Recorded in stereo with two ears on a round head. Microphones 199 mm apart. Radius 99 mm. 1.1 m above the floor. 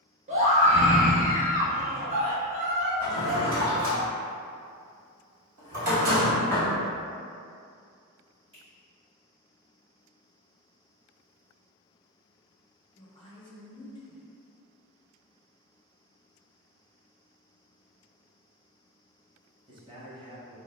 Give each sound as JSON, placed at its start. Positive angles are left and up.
{"t": 0.3, "sound": "a scream", "side_deg": -30, "distance_m": 0.6}
{"t": 3.0, "sound": "a drawer", "side_deg": -40, "distance_m": 1.0}
{"t": 8.5, "sound": "a finger snap", "side_deg": -25, "distance_m": 1.4}
{"t": 12.9, "sound": "a woman speaking", "side_deg": 20, "distance_m": 0.7}
{"t": 19.7, "sound": "a man speaking", "side_deg": -20, "distance_m": 0.7}